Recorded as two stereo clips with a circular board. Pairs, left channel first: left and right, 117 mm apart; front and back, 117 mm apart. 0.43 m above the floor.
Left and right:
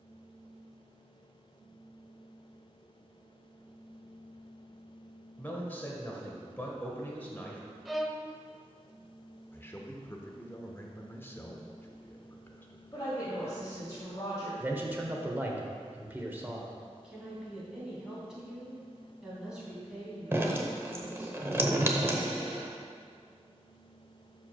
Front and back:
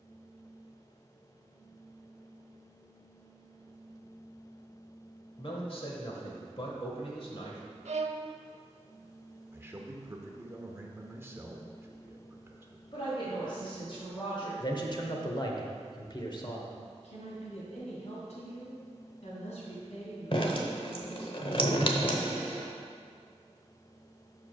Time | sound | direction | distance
5.4 | a man speaking | 20° left | 1.4 m
7.8 | a violin | straight behind | 0.5 m
9.5 | a man speaking | 135° left | 0.8 m
12.9 | a woman speaking | 30° left | 2 m
14.6 | a man speaking | 25° right | 1.0 m
17.0 | a woman speaking | 5° right | 3 m
20.3 | dripping | 25° right | 0.9 m